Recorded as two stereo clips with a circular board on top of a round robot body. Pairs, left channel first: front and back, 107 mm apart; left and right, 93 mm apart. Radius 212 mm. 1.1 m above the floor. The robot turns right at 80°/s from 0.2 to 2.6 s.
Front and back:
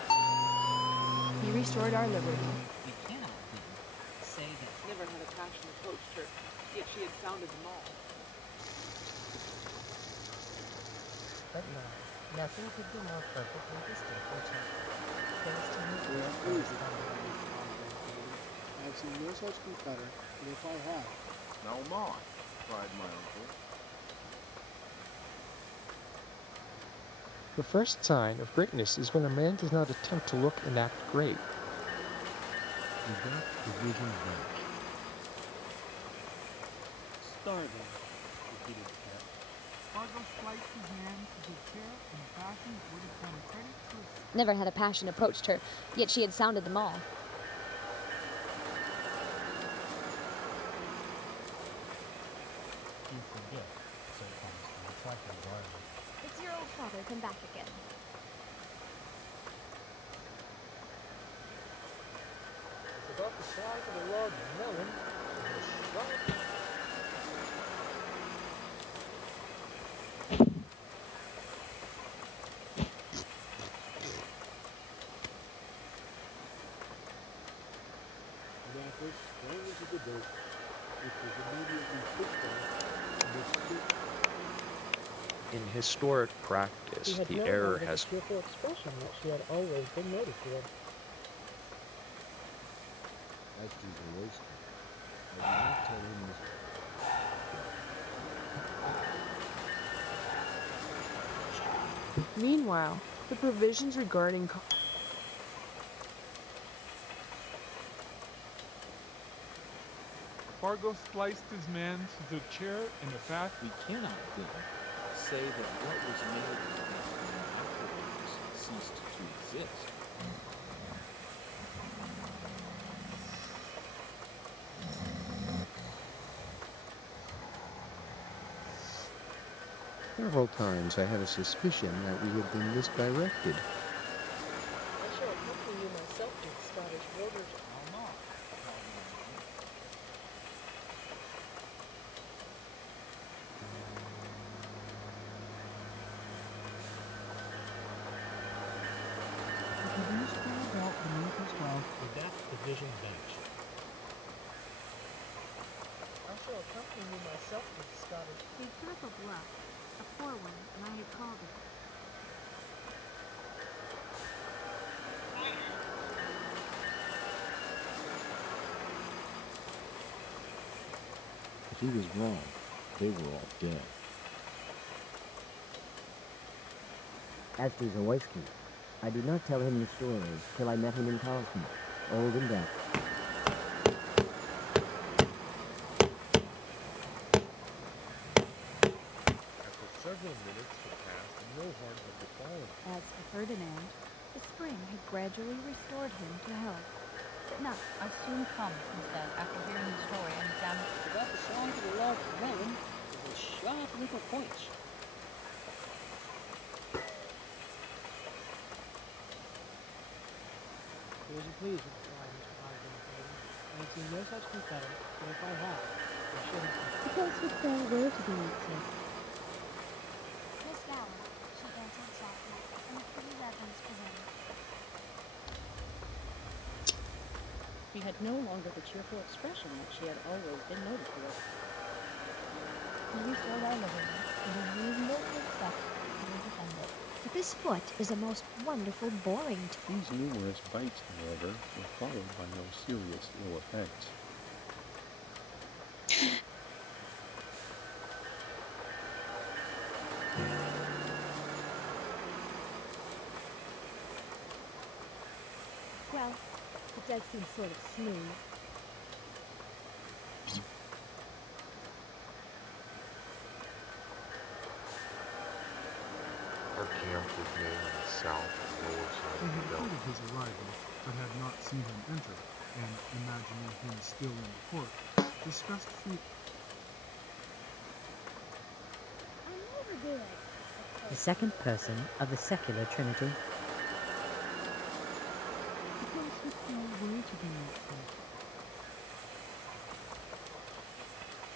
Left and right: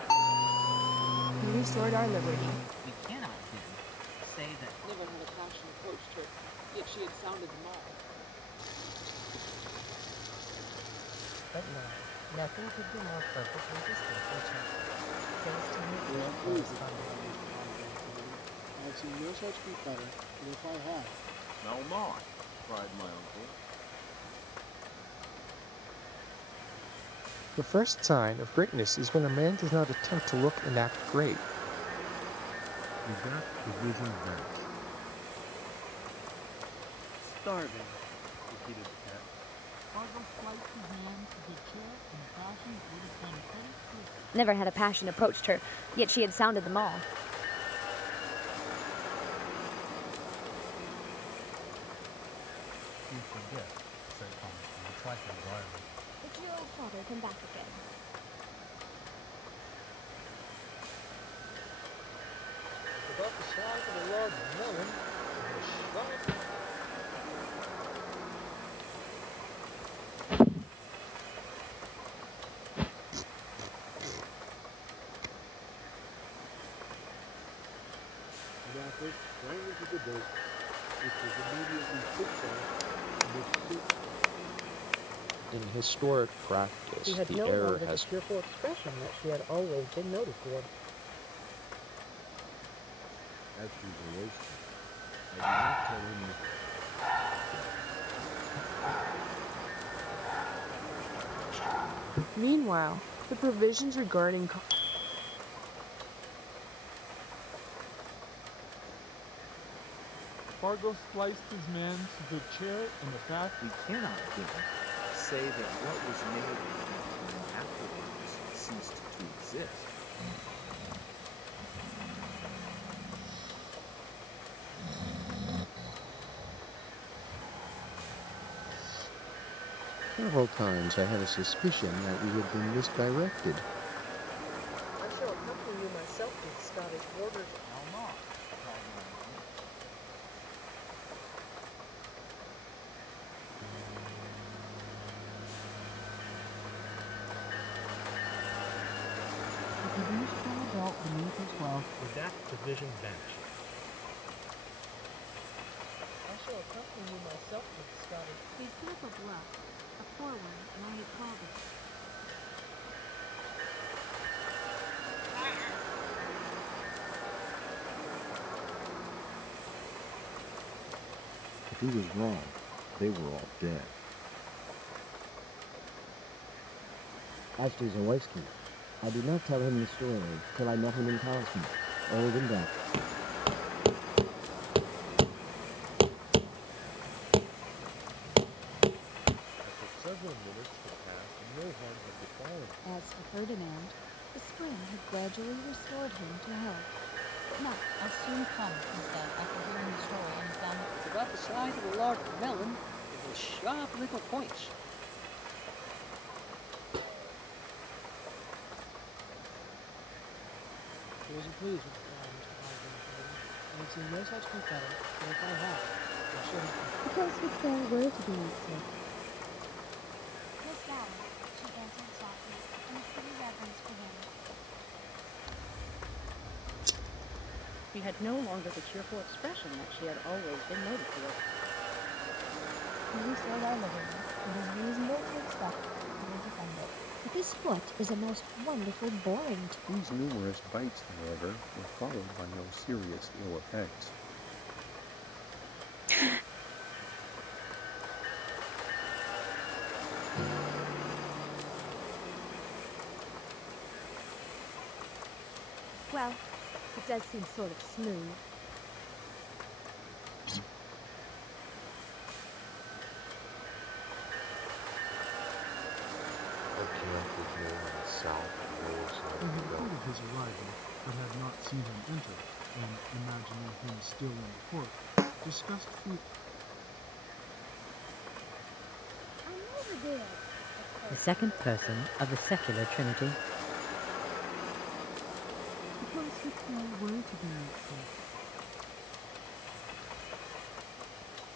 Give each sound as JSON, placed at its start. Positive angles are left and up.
{"t": 0.1, "sound": "a siren", "azimuth_deg": 45}
{"t": 1.4, "sound": "a woman speaking", "azimuth_deg": -105}
{"t": 2.8, "sound": "a man speaking", "azimuth_deg": 20}
{"t": 4.8, "sound": "a woman speaking", "azimuth_deg": -75}
{"t": 8.6, "sound": "boiling", "azimuth_deg": 55}
{"t": 11.5, "sound": "a woman speaking", "azimuth_deg": 55}
{"t": 16.1, "sound": "a man speaking", "azimuth_deg": -125}
{"t": 21.6, "sound": "a man speaking", "azimuth_deg": 60}
{"t": 27.6, "sound": "a man speaking", "azimuth_deg": -40}
{"t": 33.0, "sound": "a man speaking", "azimuth_deg": -35}
{"t": 37.2, "sound": "a man speaking", "azimuth_deg": 30}
{"t": 39.9, "sound": "a man speaking", "azimuth_deg": -115}
{"t": 44.3, "sound": "a woman speaking", "azimuth_deg": 30}
{"t": 53.1, "sound": "a man speaking", "azimuth_deg": 30}
{"t": 56.2, "sound": "a woman speaking", "azimuth_deg": -90}
{"t": 63.0, "sound": "a man speaking", "azimuth_deg": 60}
{"t": 66.3, "sound": "a whoosh", "azimuth_deg": -15}
{"t": 73.1, "sound": "tape being pulled", "azimuth_deg": -50}
{"t": 78.7, "sound": "a man speaking", "azimuth_deg": -20}
{"t": 82.8, "sound": "a clap", "azimuth_deg": 0}
{"t": 85.5, "sound": "a man speaking", "azimuth_deg": -90}
{"t": 87.1, "sound": "a woman speaking", "azimuth_deg": -20}
{"t": 93.5, "sound": "a man speaking", "azimuth_deg": -25}
{"t": 95.4, "sound": "breathing", "azimuth_deg": 10}
{"t": 102.4, "sound": "a woman speaking", "azimuth_deg": -50}
{"t": 104.7, "sound": "a bicycle bell", "azimuth_deg": 60}
{"t": 110.6, "sound": "a man speaking", "azimuth_deg": 90}
{"t": 113.6, "sound": "a man speaking", "azimuth_deg": 35}
{"t": 120.2, "sound": "snoring", "azimuth_deg": -120}
{"t": 125.8, "sound": "snoring", "azimuth_deg": -55}
{"t": 130.2, "sound": "a man speaking", "azimuth_deg": -50}
{"t": 135.0, "sound": "a woman speaking", "azimuth_deg": 35}
{"t": 137.7, "sound": "a man speaking", "azimuth_deg": 30}
{"t": 143.6, "sound": "a microwave", "azimuth_deg": -65}
{"t": 149.8, "sound": "a woman speaking", "azimuth_deg": -20}
{"t": 152.0, "sound": "a man speaking", "azimuth_deg": 25}
{"t": 156.3, "sound": "a woman speaking", "azimuth_deg": -120}
{"t": 158.6, "sound": "a woman speaking", "azimuth_deg": -65}
{"t": 165.3, "sound": "a cat meowing", "azimuth_deg": -15}
{"t": 171.7, "sound": "a man speaking", "azimuth_deg": -30}
{"t": 177.6, "sound": "a man speaking", "azimuth_deg": -70}
{"t": 182.9, "sound": "knocking", "azimuth_deg": -100}
{"t": 189.6, "sound": "a man speaking", "azimuth_deg": -60}
{"t": 192.8, "sound": "a woman speaking", "azimuth_deg": 75}
{"t": 198.0, "sound": "a woman speaking", "azimuth_deg": -105}
{"t": 200.9, "sound": "a man speaking", "azimuth_deg": 5}
{"t": 206.9, "sound": "a gunshot", "azimuth_deg": -65}
{"t": 211.3, "sound": "a man speaking", "azimuth_deg": 75}
{"t": 217.1, "sound": "a woman speaking", "azimuth_deg": 135}
{"t": 220.6, "sound": "a woman speaking", "azimuth_deg": -50}
{"t": 225.5, "sound": "scissors", "azimuth_deg": -45}
{"t": 227.9, "sound": "a woman speaking", "azimuth_deg": 20}
{"t": 233.1, "sound": "a woman speaking", "azimuth_deg": -40}
{"t": 237.2, "sound": "a woman speaking", "azimuth_deg": -90}
{"t": 239.9, "sound": "a man speaking", "azimuth_deg": 40}
{"t": 246.1, "sound": "a gasp", "azimuth_deg": -20}
{"t": 250.3, "sound": "a guitar", "azimuth_deg": -65}
{"t": 256.1, "sound": "a woman speaking", "azimuth_deg": 0}
{"t": 260.5, "sound": "a guitar", "azimuth_deg": 50}
{"t": 266.8, "sound": "a man speaking", "azimuth_deg": -80}
{"t": 269.4, "sound": "a man speaking", "azimuth_deg": -65}
{"t": 275.2, "sound": "a snare drum", "azimuth_deg": -40}
{"t": 279.4, "sound": "a woman speaking", "azimuth_deg": -45}
{"t": 281.1, "sound": "a man speaking", "azimuth_deg": 45}
{"t": 286.0, "sound": "a woman speaking", "azimuth_deg": -30}